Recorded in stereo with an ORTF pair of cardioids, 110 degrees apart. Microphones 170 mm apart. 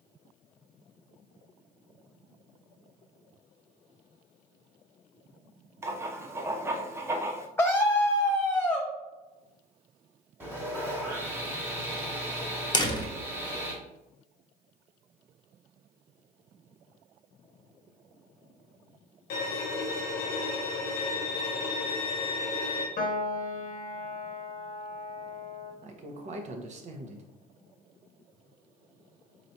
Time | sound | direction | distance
5.8 | writing | 15° right | 0.6 m
7.6 | a scream | 15° left | 0.5 m
10.4 | sawing | 15° right | 1.7 m
12.7 | a door slam | 25° left | 0.9 m
19.3 | a violin | 70° left | 0.9 m
23.0 | a piano | 55° left | 0.9 m
25.8 | a man speaking | 45° right | 0.9 m